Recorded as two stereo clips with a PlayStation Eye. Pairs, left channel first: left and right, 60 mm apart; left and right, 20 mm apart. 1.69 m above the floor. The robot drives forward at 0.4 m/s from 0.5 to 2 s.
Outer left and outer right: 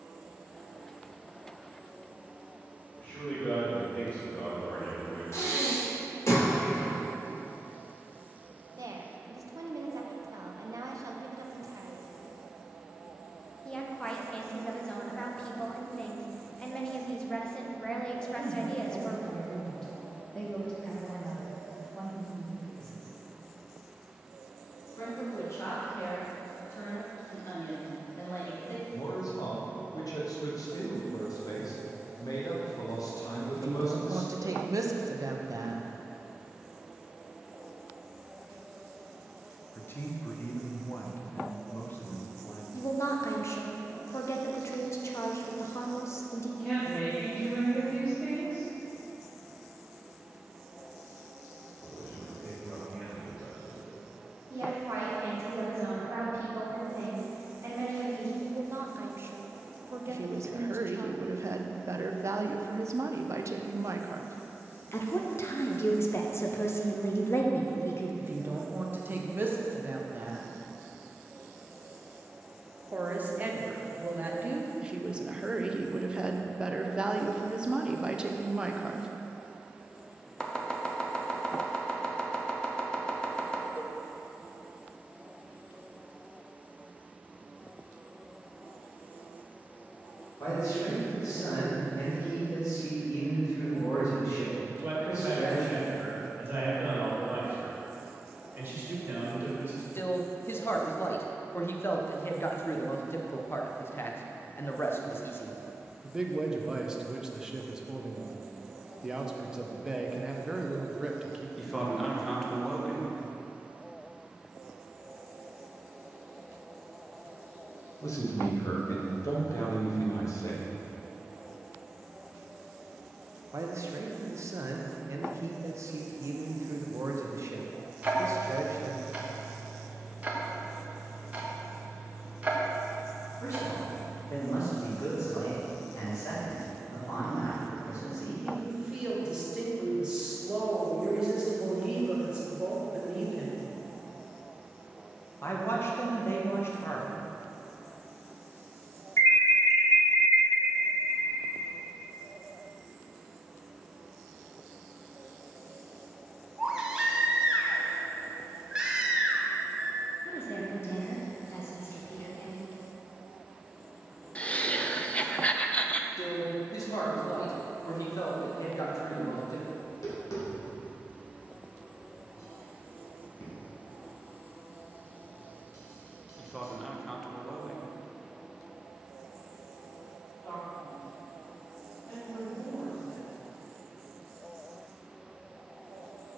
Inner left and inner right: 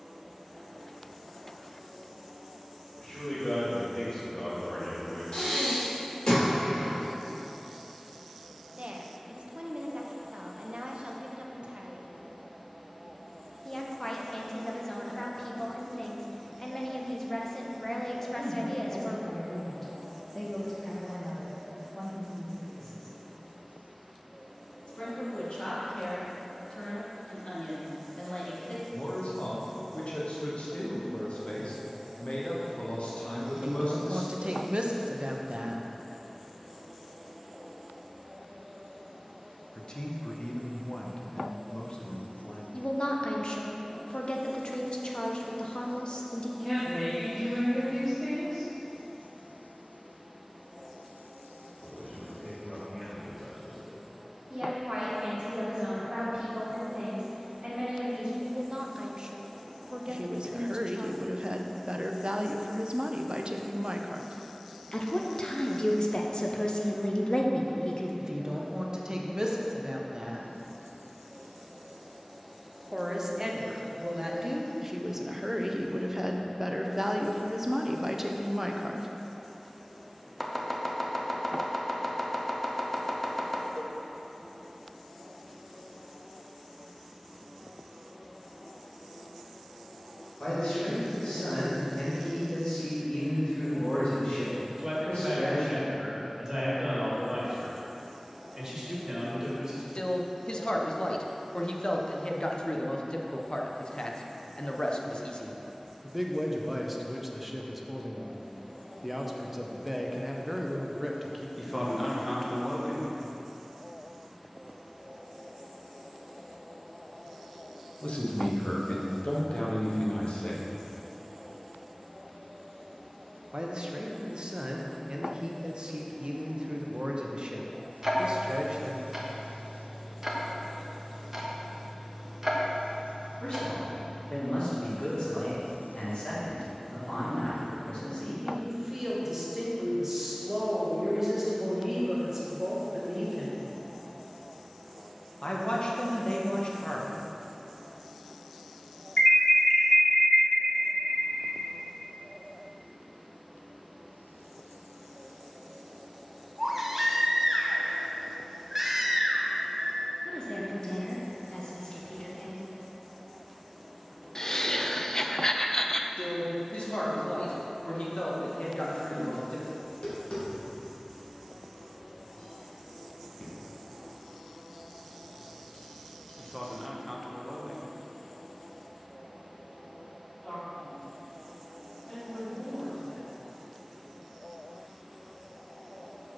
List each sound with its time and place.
3.0 s a man speaking: 25° left (ahead or behind), 2 m
5.3 s breathing: 55° left (ahead or behind), 2.5 m
8.8 s a woman speaking: 70° right (ahead or behind), 0.8 m
13.7 s a woman speaking: 15° left (ahead or behind), 0.9 m
18.3 s a woman speaking: 15° left (ahead or behind), 2.0 m
24.9 s a woman speaking: 55° left (ahead or behind), 2 m
28.9 s a man speaking: 80° left, 1.0 m
33.6 s a woman speaking: 70° right (ahead or behind), 0.7 m
39.8 s a man speaking: 40° left (ahead or behind), 0.8 m
42.7 s a woman speaking: 50° left (ahead or behind), 0.8 m
46.6 s a woman speaking: 25° left (ahead or behind), 1.5 m
51.8 s a man speaking: 10° right (ahead or behind), 2.0 m
54.5 s a woman speaking: 45° right (ahead or behind), 1.9 m
58.4 s a woman speaking: 40° right (ahead or behind), 0.7 m
60.1 s a woman speaking: 55° right (ahead or behind), 0.5 m
64.9 s a woman speaking: 45° left (ahead or behind), 0.7 m
68.2 s a woman speaking: 35° right (ahead or behind), 0.9 m
72.9 s a woman speaking: 30° right (ahead or behind), 0.8 m
74.8 s a woman speaking: 15° right (ahead or behind), 0.6 m
80.4 s chopping: 15° left (ahead or behind), 0.7 m
83.8 s a cowbell: 40° left (ahead or behind), 0.6 m
90.4 s a man speaking: 65° left (ahead or behind), 2 m
94.8 s a man speaking: 35° right (ahead or behind), 2 m
100.0 s a man speaking: 40° left (ahead or behind), 0.7 m
106.0 s a man speaking: 10° right (ahead or behind), 0.7 m
111.6 s a man speaking: centre (ahead or behind), 1.2 m
118.0 s a man speaking: 60° left (ahead or behind), 1.3 m
123.5 s a man speaking: 50° right (ahead or behind), 0.8 m
128.0 s ticking: 25° right (ahead or behind), 0.9 m
133.4 s a man speaking: 60° left (ahead or behind), 2 m
138.4 s a woman speaking: 15° right (ahead or behind), 1.8 m
145.4 s a man speaking: 45° left (ahead or behind), 1.0 m
149.2 s an alarm: 50° left (ahead or behind), 1.1 m
156.6 s a baby crying: 15° right (ahead or behind), 0.8 m
160.2 s a woman speaking: 40° left (ahead or behind), 1.0 m
164.3 s laughter: 20° left (ahead or behind), 0.5 m
166.2 s a man speaking: 75° left (ahead or behind), 1.5 m
169.8 s tapping: 65° left (ahead or behind), 1.8 m
176.4 s a man speaking: 5° left (ahead or behind), 1.0 m
180.4 s a man speaking: 35° left (ahead or behind), 2.5 m